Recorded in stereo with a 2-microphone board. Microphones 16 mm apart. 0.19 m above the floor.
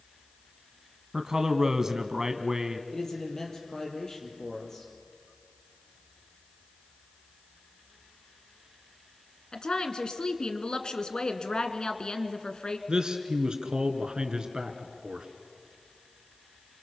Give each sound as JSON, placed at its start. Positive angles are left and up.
{"t": 1.1, "sound": "a man speaking", "side_deg": -30, "distance_m": 1.4}
{"t": 2.9, "sound": "a man speaking", "side_deg": 35, "distance_m": 5.5}
{"t": 9.5, "sound": "a woman speaking", "side_deg": 55, "distance_m": 2.0}
{"t": 12.9, "sound": "a man speaking", "side_deg": -60, "distance_m": 2.5}